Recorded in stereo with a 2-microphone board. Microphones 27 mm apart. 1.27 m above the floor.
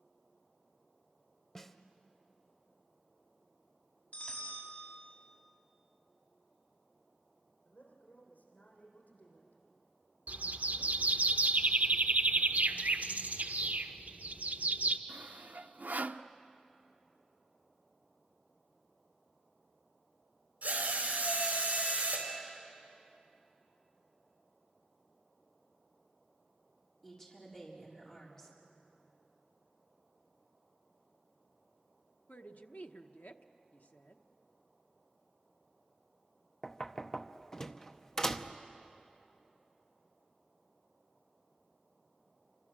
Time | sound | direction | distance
1.6 | a snare drum | 20° left (ahead or behind) | 1.1 m
4.1 | a bell | 60° left (ahead or behind) | 5.5 m
7.7 | a woman speaking | 75° left (ahead or behind) | 6 m
10.3 | a bird | 70° right (ahead or behind) | 1.0 m
15.1 | sawing | 75° right (ahead or behind) | 0.6 m
20.6 | a drill | 60° right (ahead or behind) | 4.5 m
27.0 | a woman speaking | 20° left (ahead or behind) | 4 m
32.3 | a woman speaking | 75° left (ahead or behind) | 1.0 m
36.6 | knocking | 20° left (ahead or behind) | 0.8 m